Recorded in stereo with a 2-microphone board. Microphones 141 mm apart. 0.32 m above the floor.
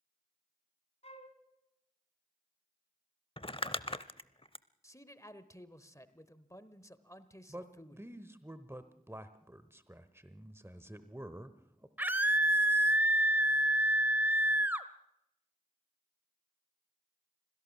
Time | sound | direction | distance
1.0 | a flute | 50° left (ahead or behind) | 1.9 m
3.4 | crumpling | 40° left (ahead or behind) | 0.6 m
4.8 | a man speaking | 20° left (ahead or behind) | 1.0 m
7.5 | a man speaking | 20° right (ahead or behind) | 0.9 m
12.0 | a scream | 15° right (ahead or behind) | 1.1 m